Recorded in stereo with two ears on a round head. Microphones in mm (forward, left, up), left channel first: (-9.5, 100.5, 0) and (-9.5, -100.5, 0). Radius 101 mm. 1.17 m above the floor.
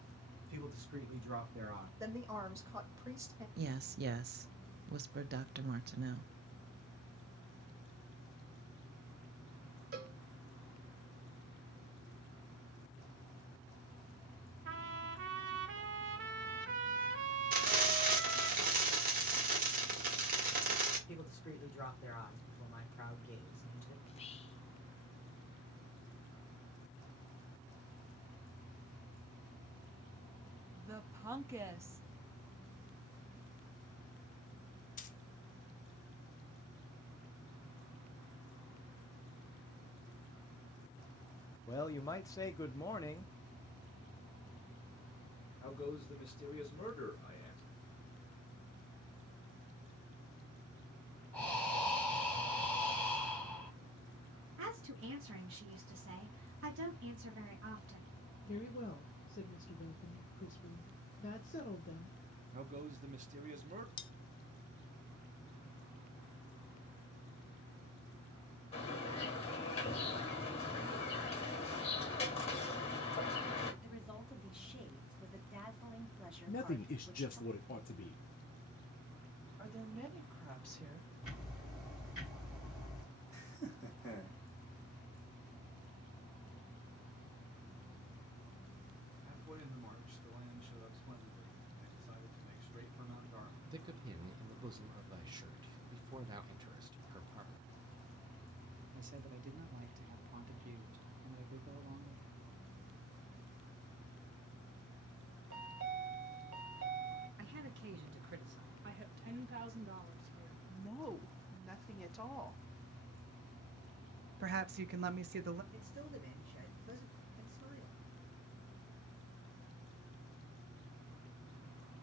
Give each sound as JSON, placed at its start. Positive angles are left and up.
{"t": 0.5, "sound": "a man speaking", "side_deg": -70, "distance_m": 1.6}
{"t": 2.0, "sound": "a woman speaking", "side_deg": -15, "distance_m": 1.4}
{"t": 3.6, "sound": "a woman speaking", "side_deg": -45, "distance_m": 0.6}
{"t": 9.9, "sound": "a cowbell", "side_deg": -45, "distance_m": 0.6}
{"t": 14.7, "sound": "a trumpet", "side_deg": -55, "distance_m": 0.8}
{"t": 17.5, "sound": "frying", "side_deg": -40, "distance_m": 1.6}
{"t": 21.1, "sound": "a man speaking", "side_deg": 10, "distance_m": 2.5}
{"t": 24.0, "sound": "whispering", "side_deg": 30, "distance_m": 0.6}
{"t": 30.7, "sound": "a woman speaking", "side_deg": -15, "distance_m": 0.6}
{"t": 35.0, "sound": "a dropped coin", "side_deg": 35, "distance_m": 0.6}
{"t": 41.7, "sound": "a man speaking", "side_deg": 15, "distance_m": 0.6}
{"t": 45.6, "sound": "a man speaking", "side_deg": 25, "distance_m": 2.0}
{"t": 51.3, "sound": "breathing", "side_deg": 5, "distance_m": 2.5}
{"t": 54.6, "sound": "a woman speaking", "side_deg": -60, "distance_m": 1.4}
{"t": 58.5, "sound": "a woman speaking", "side_deg": 35, "distance_m": 0.9}
{"t": 62.5, "sound": "a man speaking", "side_deg": -35, "distance_m": 1.0}
{"t": 64.0, "sound": "cutlery clinking", "side_deg": 25, "distance_m": 0.7}
{"t": 68.7, "sound": "a bird", "side_deg": 25, "distance_m": 1.5}
{"t": 73.8, "sound": "a woman speaking", "side_deg": -5, "distance_m": 2.0}
{"t": 76.5, "sound": "a man speaking", "side_deg": 40, "distance_m": 0.6}
{"t": 79.6, "sound": "a woman speaking", "side_deg": 5, "distance_m": 2.5}
{"t": 81.2, "sound": "ticking", "side_deg": -5, "distance_m": 3.0}
{"t": 83.3, "sound": "laughter", "side_deg": 0, "distance_m": 1.9}
{"t": 89.2, "sound": "a man speaking", "side_deg": -25, "distance_m": 2.0}
{"t": 93.7, "sound": "a man speaking", "side_deg": -20, "distance_m": 0.8}
{"t": 98.9, "sound": "a man speaking", "side_deg": -35, "distance_m": 0.9}
{"t": 105.5, "sound": "a chime", "side_deg": -70, "distance_m": 1.2}
{"t": 107.4, "sound": "a man speaking", "side_deg": -50, "distance_m": 0.8}
{"t": 108.8, "sound": "a woman speaking", "side_deg": -45, "distance_m": 1.1}
{"t": 110.7, "sound": "a woman speaking", "side_deg": 0, "distance_m": 0.7}
{"t": 114.4, "sound": "a woman speaking", "side_deg": -45, "distance_m": 0.6}
{"t": 115.7, "sound": "a man speaking", "side_deg": -50, "distance_m": 1.6}